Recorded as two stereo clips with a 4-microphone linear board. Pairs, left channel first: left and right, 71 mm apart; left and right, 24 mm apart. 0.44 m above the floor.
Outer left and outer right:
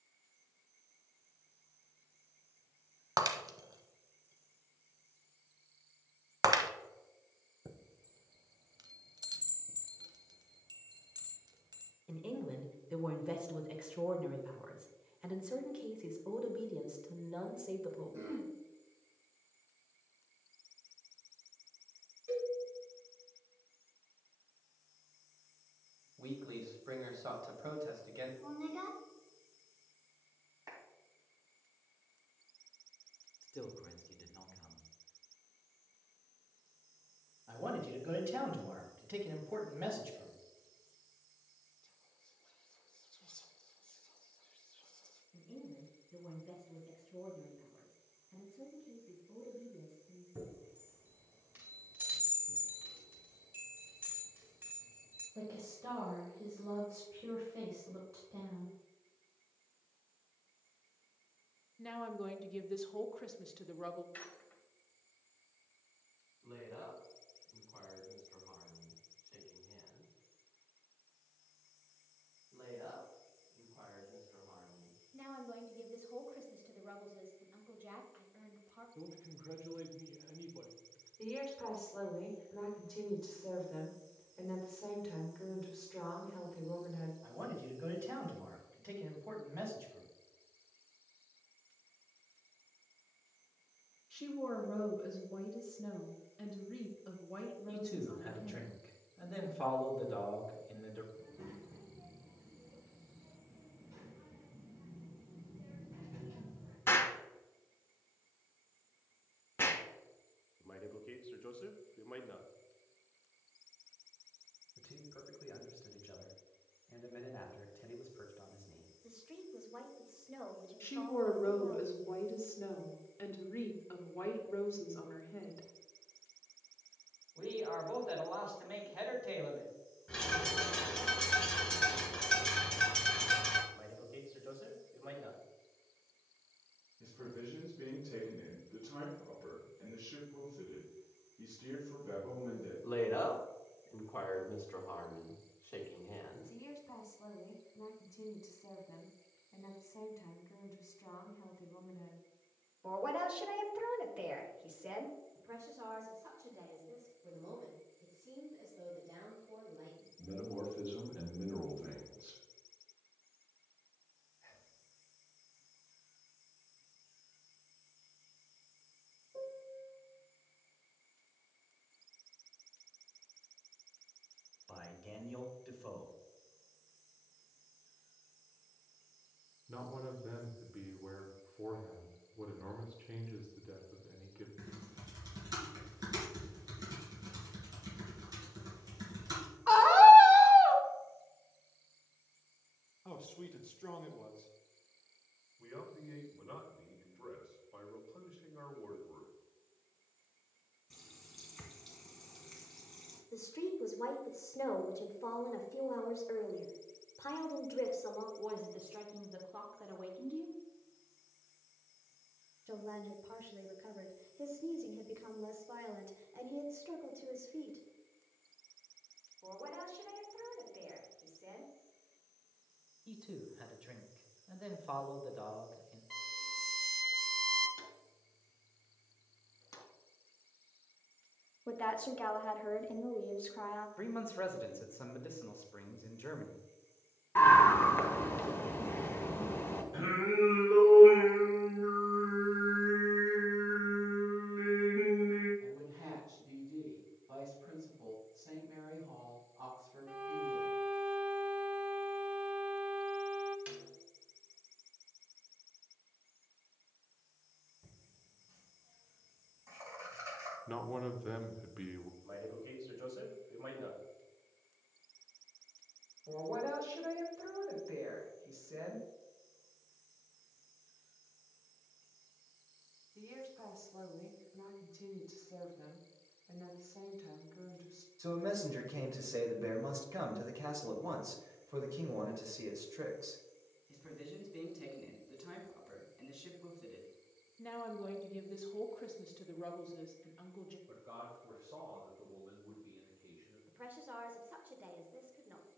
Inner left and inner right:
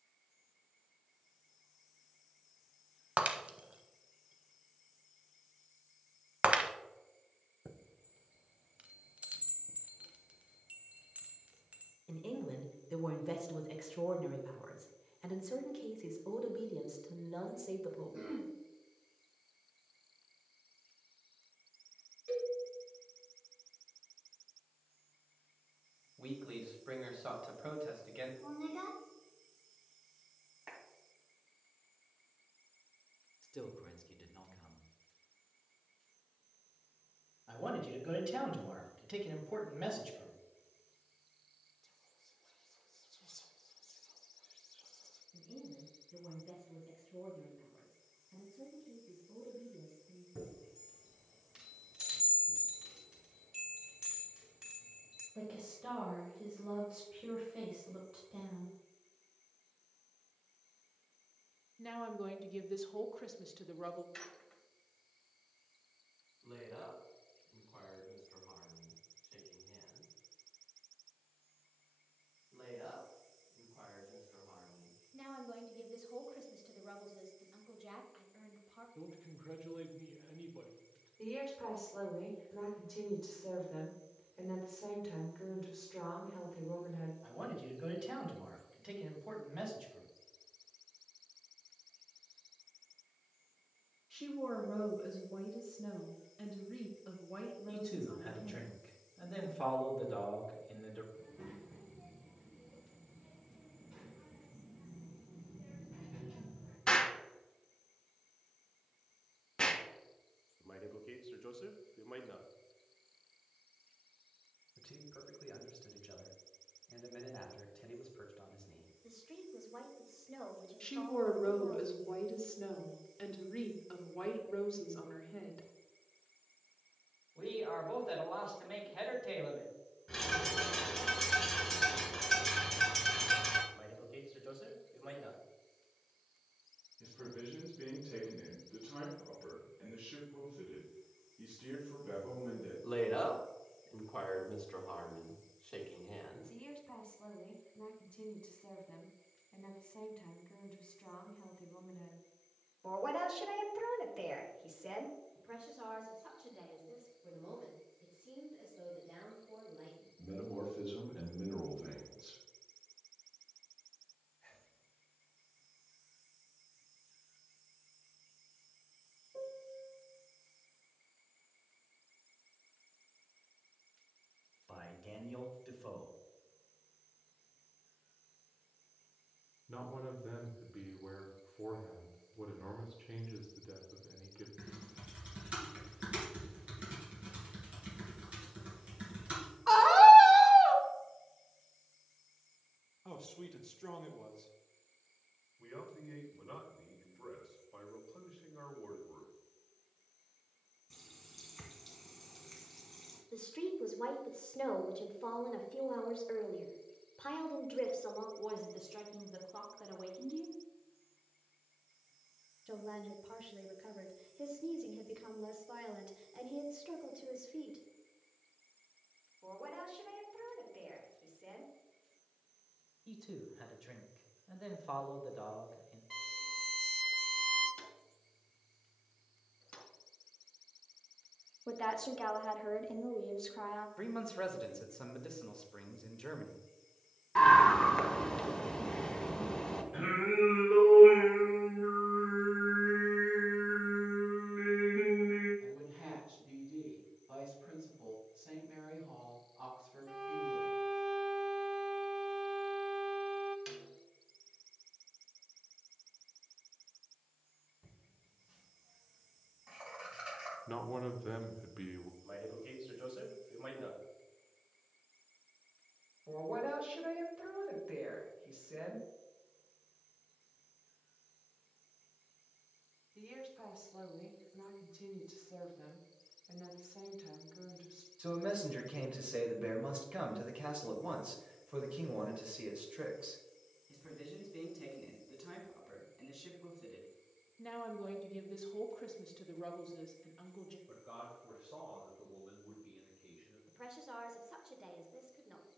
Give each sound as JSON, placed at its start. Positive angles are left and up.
{"t": 3.2, "sound": "breaking glass", "side_deg": -65, "distance_m": 0.7}
{"t": 7.7, "sound": "a chime", "side_deg": -75, "distance_m": 0.6}
{"t": 12.1, "sound": "a woman speaking", "side_deg": -15, "distance_m": 1.4}
{"t": 18.1, "sound": "throat clearing", "side_deg": -40, "distance_m": 2.0}
{"t": 22.3, "sound": "a cowbell", "side_deg": -40, "distance_m": 2.0}
{"t": 26.2, "sound": "a man speaking", "side_deg": -65, "distance_m": 1.9}
{"t": 28.4, "sound": "a woman speaking", "side_deg": -15, "distance_m": 1.2}
{"t": 30.7, "sound": "a clap", "side_deg": -55, "distance_m": 2.5}
{"t": 33.4, "sound": "a man speaking", "side_deg": 30, "distance_m": 1.1}
{"t": 37.5, "sound": "a man speaking", "side_deg": -35, "distance_m": 2.5}
{"t": 41.8, "sound": "whispering", "side_deg": 15, "distance_m": 0.9}
{"t": 45.3, "sound": "a woman speaking", "side_deg": 0, "distance_m": 2.5}
{"t": 50.4, "sound": "a chime", "side_deg": -30, "distance_m": 3.5}
{"t": 55.4, "sound": "a woman speaking", "side_deg": -50, "distance_m": 1.7}
{"t": 61.8, "sound": "a woman speaking", "side_deg": 10, "distance_m": 0.8}
{"t": 64.1, "sound": "a squeak", "side_deg": 20, "distance_m": 1.4}
{"t": 66.4, "sound": "a woman speaking", "side_deg": -35, "distance_m": 3.5}
{"t": 72.5, "sound": "a woman speaking", "side_deg": -65, "distance_m": 3.0}
{"t": 75.1, "sound": "a woman speaking", "side_deg": -30, "distance_m": 1.8}
{"t": 79.0, "sound": "a man speaking", "side_deg": -40, "distance_m": 1.1}
{"t": 81.2, "sound": "a woman speaking", "side_deg": 5, "distance_m": 1.7}
{"t": 87.2, "sound": "a man speaking", "side_deg": -45, "distance_m": 3.0}
{"t": 94.1, "sound": "a woman speaking", "side_deg": -10, "distance_m": 1.6}
{"t": 97.7, "sound": "a man speaking", "side_deg": 0, "distance_m": 1.5}
{"t": 101.1, "sound": "a child speaking", "side_deg": -50, "distance_m": 1.6}
{"t": 106.9, "sound": "an explosion", "side_deg": 35, "distance_m": 0.8}
{"t": 110.6, "sound": "a man speaking", "side_deg": 20, "distance_m": 0.8}
{"t": 114.8, "sound": "a man speaking", "side_deg": 25, "distance_m": 1.4}
{"t": 119.0, "sound": "a woman speaking", "side_deg": -10, "distance_m": 1.5}
{"t": 120.8, "sound": "a woman speaking", "side_deg": 35, "distance_m": 1.4}
{"t": 127.3, "sound": "a man speaking", "side_deg": -30, "distance_m": 3.0}
{"t": 130.1, "sound": "a bird", "side_deg": 10, "distance_m": 2.0}
{"t": 133.7, "sound": "a man speaking", "side_deg": -35, "distance_m": 2.5}
{"t": 137.0, "sound": "a man speaking", "side_deg": -65, "distance_m": 3.0}
{"t": 142.8, "sound": "a woman speaking", "side_deg": 30, "distance_m": 1.4}
{"t": 146.5, "sound": "a woman speaking", "side_deg": 50, "distance_m": 1.3}
{"t": 152.8, "sound": "a woman speaking", "side_deg": -20, "distance_m": 1.8}
{"t": 155.3, "sound": "a woman speaking", "side_deg": -50, "distance_m": 1.8}
{"t": 157.2, "sound": "a woman speaking", "side_deg": -60, "distance_m": 3.0}
{"t": 160.2, "sound": "a man speaking", "side_deg": -25, "distance_m": 1.4}
{"t": 164.4, "sound": "whispering", "side_deg": 45, "distance_m": 1.4}
{"t": 169.3, "sound": "a piano", "side_deg": -50, "distance_m": 0.7}
{"t": 174.7, "sound": "a man speaking", "side_deg": 0, "distance_m": 1.9}
{"t": 179.7, "sound": "a man speaking", "side_deg": -25, "distance_m": 1.1}
{"t": 184.6, "sound": "typing on a keyboard", "side_deg": -70, "distance_m": 2.5}
{"t": 189.7, "sound": "a scream", "side_deg": -20, "distance_m": 3.0}
{"t": 193.1, "sound": "a man speaking", "side_deg": 20, "distance_m": 0.7}
{"t": 195.6, "sound": "a man speaking", "side_deg": -20, "distance_m": 2.0}
{"t": 200.9, "sound": "a running tap", "side_deg": 0, "distance_m": 2.0}
{"t": 203.3, "sound": "a woman speaking", "side_deg": 50, "distance_m": 1.3}
{"t": 208.4, "sound": "a woman speaking", "side_deg": -25, "distance_m": 0.9}
{"t": 212.7, "sound": "a woman speaking", "side_deg": -40, "distance_m": 1.2}
{"t": 219.4, "sound": "a woman speaking", "side_deg": -40, "distance_m": 1.6}
{"t": 223.1, "sound": "a man speaking", "side_deg": -15, "distance_m": 1.4}
{"t": 226.1, "sound": "a violin", "side_deg": 0, "distance_m": 2.5}
{"t": 227.8, "sound": "a drawer", "side_deg": 55, "distance_m": 1.7}
{"t": 231.7, "sound": "a woman speaking", "side_deg": 20, "distance_m": 1.0}
{"t": 234.0, "sound": "a man speaking", "side_deg": 30, "distance_m": 1.0}
{"t": 237.3, "sound": "a scream", "side_deg": 30, "distance_m": 1.4}
{"t": 239.9, "sound": "singing", "side_deg": -85, "distance_m": 3.5}
{"t": 245.6, "sound": "a woman speaking", "side_deg": -70, "distance_m": 3.5}
{"t": 250.1, "sound": "a violin", "side_deg": -20, "distance_m": 0.5}
{"t": 253.7, "sound": "a snare drum", "side_deg": -20, "distance_m": 1.4}
{"t": 257.8, "sound": "laughter", "side_deg": -50, "distance_m": 3.5}
{"t": 260.7, "sound": "a man speaking", "side_deg": -10, "distance_m": 0.8}
{"t": 262.2, "sound": "a man speaking", "side_deg": -65, "distance_m": 2.5}
{"t": 266.3, "sound": "a woman speaking", "side_deg": -55, "distance_m": 1.8}
{"t": 273.1, "sound": "a woman speaking", "side_deg": -50, "distance_m": 2.5}
{"t": 278.2, "sound": "a man speaking", "side_deg": -55, "distance_m": 1.5}
{"t": 283.9, "sound": "a man speaking", "side_deg": -15, "distance_m": 3.5}
{"t": 287.6, "sound": "a woman speaking", "side_deg": 15, "distance_m": 0.9}
{"t": 290.9, "sound": "a man speaking", "side_deg": -55, "distance_m": 1.6}
{"t": 293.7, "sound": "a woman speaking", "side_deg": -25, "distance_m": 1.2}